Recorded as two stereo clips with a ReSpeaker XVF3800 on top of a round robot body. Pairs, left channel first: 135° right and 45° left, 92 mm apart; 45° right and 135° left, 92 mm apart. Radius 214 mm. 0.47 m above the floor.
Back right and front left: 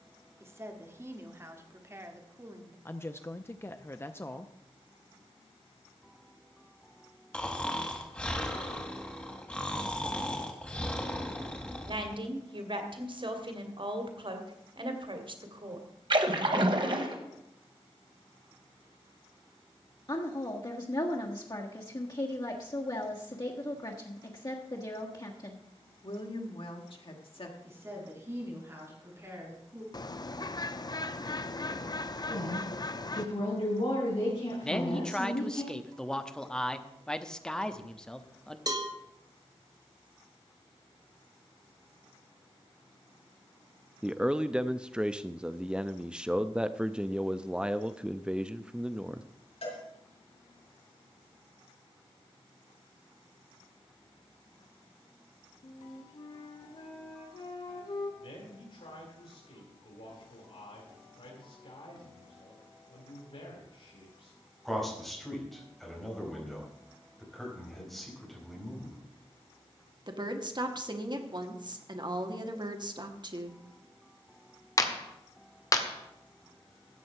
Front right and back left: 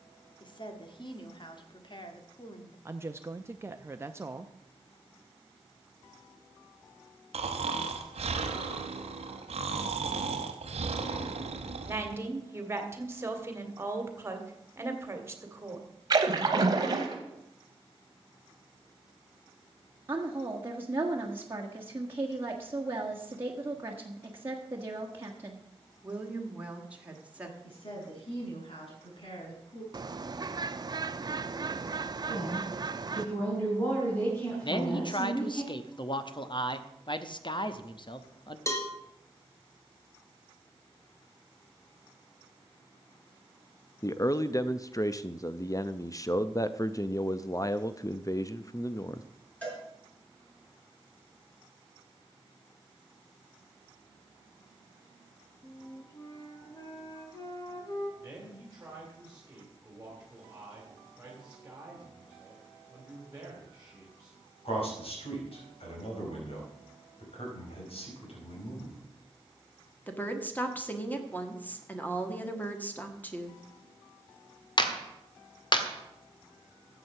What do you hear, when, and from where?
0.4 s a woman speaking: 15° right, 1.9 m
2.9 s a woman speaking: straight behind, 0.8 m
7.3 s snoring: 145° left, 0.8 m
11.9 s a woman speaking: 70° left, 2 m
16.1 s a splash: 85° left, 0.7 m
20.1 s a woman speaking: 165° right, 1.8 m
26.0 s a woman speaking: 150° right, 2 m
27.6 s a woman speaking: 20° right, 6.5 m
29.9 s a bird: straight behind, 0.7 m
32.3 s a woman speaking: 105° right, 5.5 m
34.6 s a man speaking: 55° right, 1.2 m
38.7 s a cowbell: 5° left, 1.8 m
44.0 s a man speaking: 30° right, 0.7 m
49.6 s a cowbell: 120° right, 5 m
55.6 s a flute: 95° right, 1.6 m
58.2 s a man speaking: 150° right, 3 m
64.7 s a man speaking: 50° right, 4.5 m
70.1 s a woman speaking: 25° left, 1.8 m
74.8 s a clap: 80° right, 1.7 m